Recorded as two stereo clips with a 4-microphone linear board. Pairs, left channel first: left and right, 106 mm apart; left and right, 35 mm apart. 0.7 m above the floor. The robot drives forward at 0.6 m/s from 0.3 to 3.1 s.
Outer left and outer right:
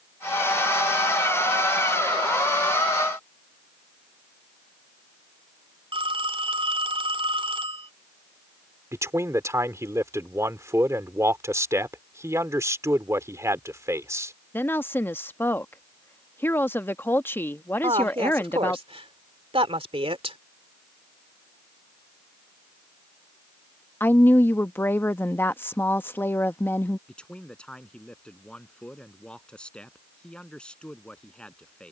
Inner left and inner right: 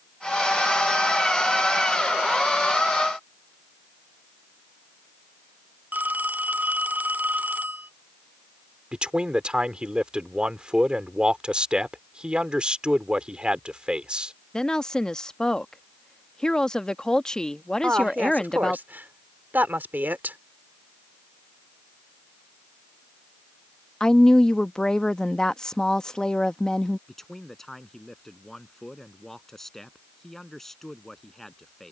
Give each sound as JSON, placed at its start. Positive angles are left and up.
{"t": 5.9, "sound": "a phone ringing", "side_deg": -55}
{"t": 8.9, "sound": "a man speaking", "side_deg": -30}
{"t": 14.5, "sound": "a woman speaking", "side_deg": 20}
{"t": 17.8, "sound": "a woman speaking", "side_deg": -65}
{"t": 24.0, "sound": "a woman speaking", "side_deg": 20}
{"t": 27.1, "sound": "a man speaking", "side_deg": 10}